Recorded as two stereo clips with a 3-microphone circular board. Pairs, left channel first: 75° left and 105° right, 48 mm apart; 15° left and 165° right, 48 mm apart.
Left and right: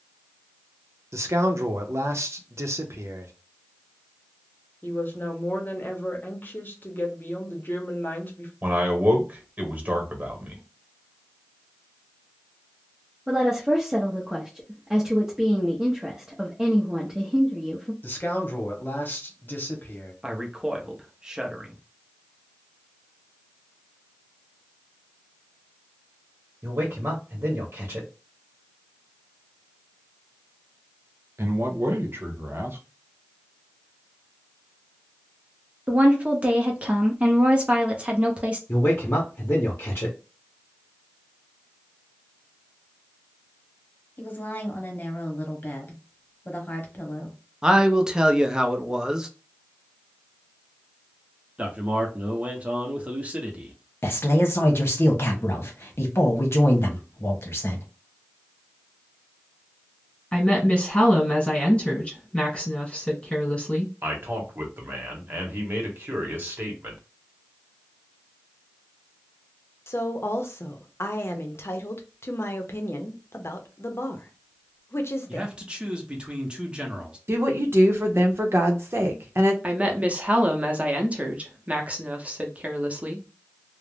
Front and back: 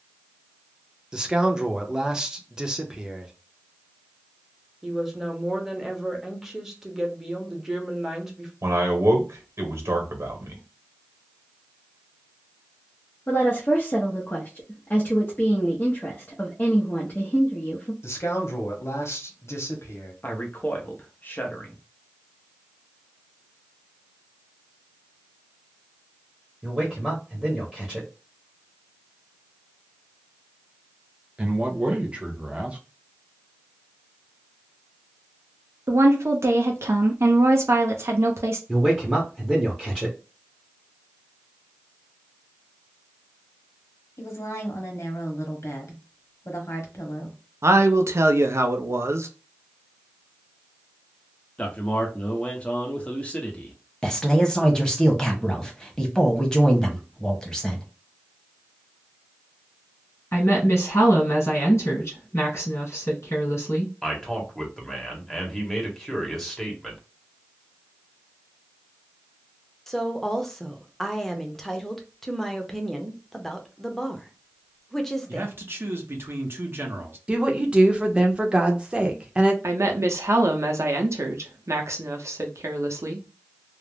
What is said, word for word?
The scoundrel at last disappeared. He was now more than ever anxious to get beyond the German lines before. When I awoke, it was dark about me. But let us first settle the question as to its being the interest of anyone to hinder you from... The scoundrel at last disappeared. I recoiled, shuddering. You'll wake him up, and then you'll catch it. In what way? Trigger asked. The wonderful day had come, and Roy's violets had no place. You'll wake him up, and then you'll catch it. He was lying on a narrow little bed, with a hard pillow. I will tell you how it was. Doctor Martineau went on with lucidity. Best lay aside your steel cap, Ralph, before we join them, Walter said. I met Miss Hallam as I entered, Maxineff said carelessly. I talked with the man, and he made a curious statement. So also, I am entitled to my opinion about the bar, which is... You have to choose between two generals. Do what you do for them for God's sake. And it... I met Miss Hallam as I entered, Maxineff said carelessly.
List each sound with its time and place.
1.1 s a man speaking: 90° right, 0.6 m
4.8 s a woman speaking: 115° left, 0.8 m
8.6 s a man speaking: 165° right, 1.1 m
13.3 s a woman speaking: 30° right, 0.7 m
18.0 s a man speaking: 25° left, 1.0 m
20.2 s a man speaking: 30° right, 0.6 m
26.6 s a man speaking: 80° right, 0.9 m
31.4 s a man speaking: 105° right, 0.8 m
35.9 s a woman speaking: 165° right, 0.5 m
38.7 s a man speaking: 120° left, 0.8 m
44.2 s a woman speaking: 25° left, 1.0 m
47.6 s a man speaking: straight behind, 0.5 m
51.6 s a man speaking: 45° right, 0.8 m
54.0 s a man speaking: 90° left, 0.9 m
60.3 s a woman speaking: 15° left, 1.4 m
64.0 s a man speaking: 70° right, 1.0 m
69.9 s a woman speaking: 100° left, 0.6 m
75.3 s a man speaking: 170° right, 0.8 m
77.3 s a woman speaking: 100° right, 0.7 m
79.6 s a woman speaking: 165° right, 0.7 m